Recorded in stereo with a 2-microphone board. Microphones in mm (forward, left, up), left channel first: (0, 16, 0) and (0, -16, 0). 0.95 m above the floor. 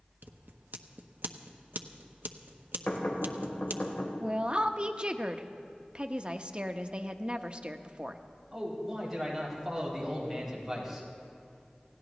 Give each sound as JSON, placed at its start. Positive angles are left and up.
{"t": 0.2, "sound": "scissors", "side_deg": -75, "distance_m": 0.9}
{"t": 2.9, "sound": "knocking", "side_deg": 55, "distance_m": 3.5}
{"t": 4.2, "sound": "a woman speaking", "side_deg": -35, "distance_m": 0.9}
{"t": 8.5, "sound": "a man speaking", "side_deg": -5, "distance_m": 4.5}